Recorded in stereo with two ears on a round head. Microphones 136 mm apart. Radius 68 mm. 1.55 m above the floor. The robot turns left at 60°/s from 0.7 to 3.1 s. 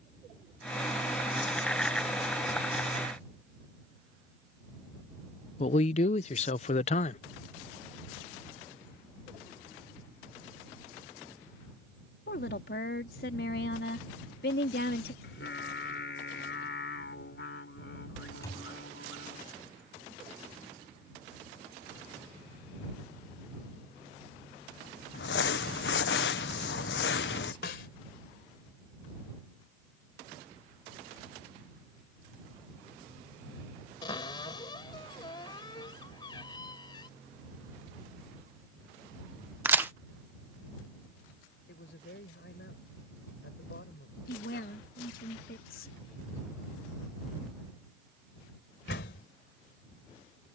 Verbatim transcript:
What will you do with yourself for the time? Poor little bird, said Mariana, bending down and... Very high mountain at the bottom of it. Beware, Ethan Fitz.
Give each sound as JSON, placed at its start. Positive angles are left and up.
{"t": 5.6, "sound": "a man speaking", "side_deg": 45}
{"t": 12.3, "sound": "a woman speaking", "side_deg": 70}
{"t": 15.2, "sound": "singing", "side_deg": 85}
{"t": 18.4, "sound": "a thud", "side_deg": 20}
{"t": 25.1, "sound": "crumpling", "side_deg": 80}
{"t": 27.6, "sound": "a snare drum", "side_deg": 70}
{"t": 34.0, "sound": "a cupboard door", "side_deg": 30}
{"t": 39.6, "sound": "a crack", "side_deg": -15}
{"t": 41.7, "sound": "a man speaking", "side_deg": 80}
{"t": 44.3, "sound": "a woman speaking", "side_deg": 65}
{"t": 48.9, "sound": "a door slam", "side_deg": 80}